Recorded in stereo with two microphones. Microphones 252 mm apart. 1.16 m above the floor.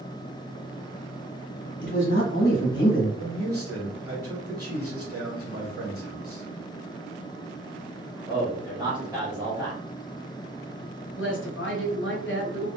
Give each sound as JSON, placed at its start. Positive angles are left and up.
{"t": 1.8, "sound": "a man speaking", "side_deg": 45, "distance_m": 1.0}
{"t": 3.2, "sound": "a man speaking", "side_deg": -65, "distance_m": 1.4}
{"t": 8.3, "sound": "a man speaking", "side_deg": -20, "distance_m": 1.0}
{"t": 11.2, "sound": "a woman speaking", "side_deg": 50, "distance_m": 0.7}